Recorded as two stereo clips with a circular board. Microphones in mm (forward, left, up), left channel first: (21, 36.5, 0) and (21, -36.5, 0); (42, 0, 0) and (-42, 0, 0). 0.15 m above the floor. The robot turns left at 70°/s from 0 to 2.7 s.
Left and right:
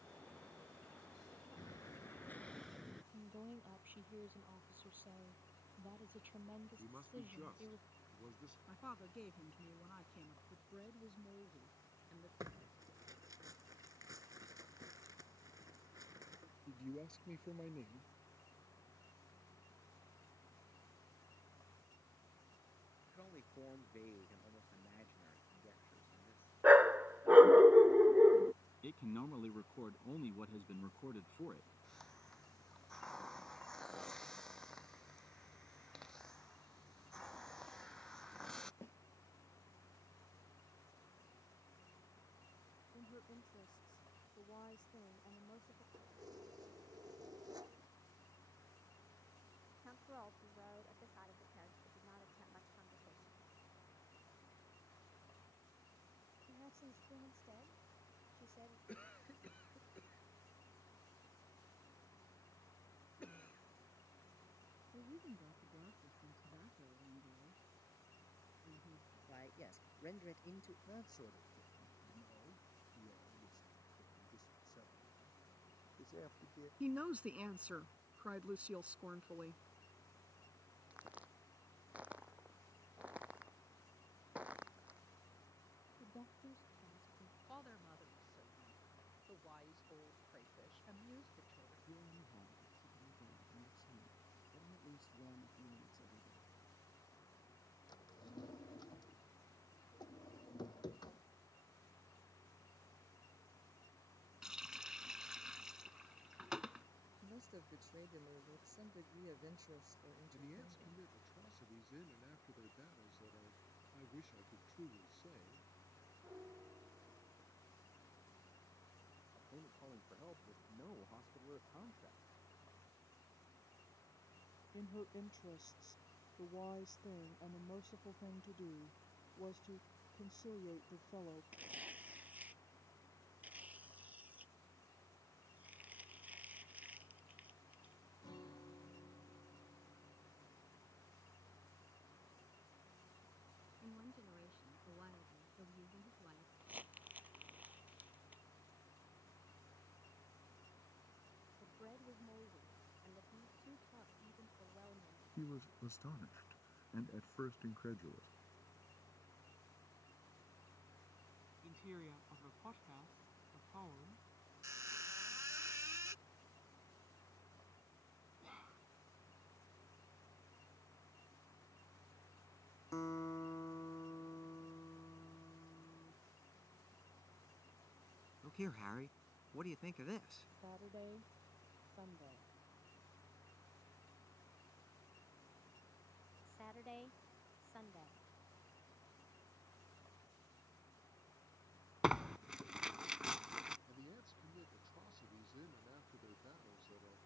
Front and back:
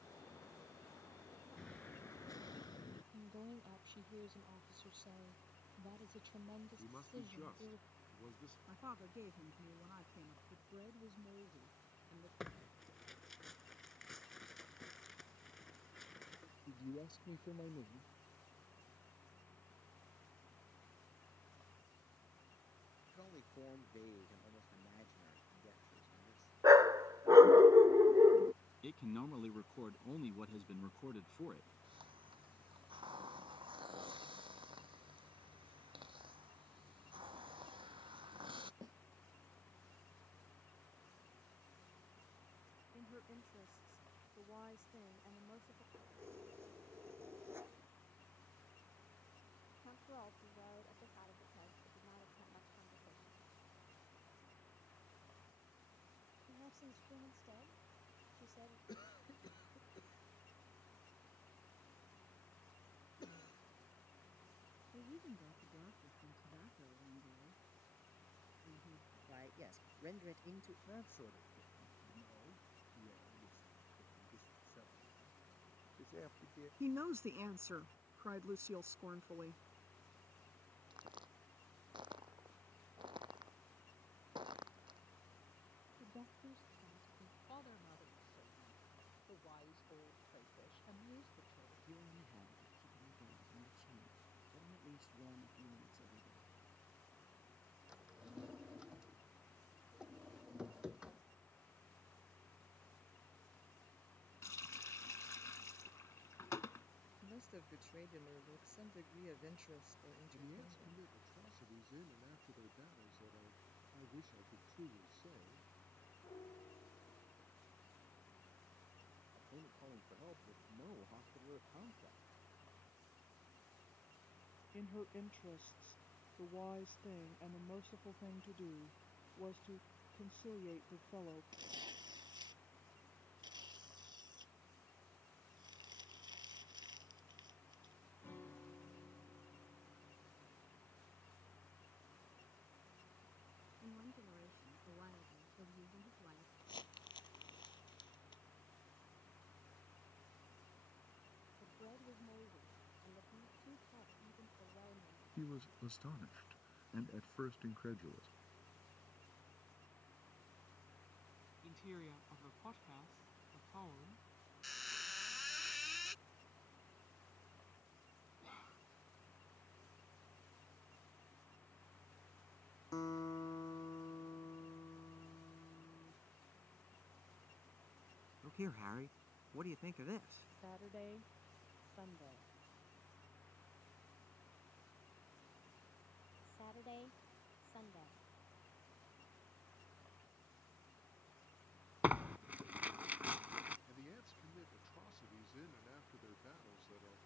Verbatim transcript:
And going up, she hears an officer say, "That is a tremendous decision." We must be just. Irre- was this... My father gave him to me when I came up. The bread was moldy, and the... Did you ask me for my name? I could only form vague and almost imaginary conjectures on this. It can normally record only what has been recorded for it. In her interests, the wise thing and the merciful Count Ferralti rode at the side of the coach but did not attempt much conversation. "Can you have some spoon instead?" she said. They've even got the gases from tobacco, Rendere. Mm-hmm. Why, yes, render it into... That sort of thing, you know. Yeah, listen, Colonel, just settle down. It's after dinner. He knows the answer, cried Lucille scornfully. The doctor's chest was... Father and Mother were certain. The wise old crayfish amused the children. Here on the habit of keeping the guns in the tent, getting at least one unit every day. He must have betrayed Hiller with some degree of interest or entertainment. And yet commit atrocities in and after their battles that are, I wish I could truly say. Opponent calling for help with no hospitaller concept. In her interests, the wise thing and the merciful thing to do was to conciliate her fellow. In one generation, a wildlife, Eliud and his wife, the bread was moldy, and the beef too tough even for well-meant. He was astonished, and at first incredulous. Interior of a pothouse, a phone. Look here, Harry. What do you think of this? Saturday, Sunday. Saturday, Sunday. And the ants commit atrocities in and after their battles that are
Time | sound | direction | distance
1.6 | an explosion | 85° left | ?
3.1 | a woman speaking | 155° right | ?
6.8 | a man speaking | 50° right | ?
8.7 | a woman speaking | 160° left | ?
10.5 | a woman speaking | 165° left | ?
12.4 | tearing paper | 85° right | ?
16.7 | a man speaking | 10° left | ?
23.1 | a man speaking | 35° left | ?
26.6 | a dog barking | 150° right | ?
28.8 | a man speaking | 75° left | ?
31.8 | a hiss | 170° left | ?
38.8 | a snare drum | 140° left | ?
42.9 | a woman speaking | 100° left | ?
45.9 | keys jangling | 120° right | ?
49.8 | a woman speaking | 10° right | ?
56.5 | a woman speaking | 140° right | ?
58.9 | a cough | 20° left | ?
64.9 | a woman speaking | 105° right | ?
69.3 | a man speaking | 130° left | ?
70.9 | a man speaking | 65° left | ?
76.8 | a woman speaking | 150° right | ?
80.9 | a crack | 160° right | ?
86.0 | a woman speaking | 135° left | ?
87.5 | a woman speaking | straight ahead | ?
91.9 | a man speaking | 100° left | ?
97.9 | a drawer | 100° left | ?
104.4 | a running tap | 15° right | ?
107.2 | a woman speaking | 100° right | ?
110.3 | a man speaking | straight behind | ?
116.2 | a piano | 25° right | ?
119.3 | a man speaking | straight behind | ?
124.7 | a woman speaking | 70° left | ?
131.5 | tearing paper | 160° right | ?
138.2 | a guitar | 65° left | ?
143.8 | a woman speaking | 145° right | ?
146.6 | crumpling | 25° right | ?
151.6 | a woman speaking | 15° right | ?
155.4 | a man speaking | 75° left | ?
161.6 | a woman speaking | 90° right | ?
164.6 | a squeak | 90° right | ?
168.4 | whispering | 50° right | ?
172.9 | a guitar | 45° left | ?
178.4 | a man speaking | 170° left | ?
180.5 | a woman speaking | 95° right | ?
186.4 | a woman speaking | straight ahead | ?
192.0 | tearing paper | 155° right | ?
193.9 | a man speaking | 100° right | ?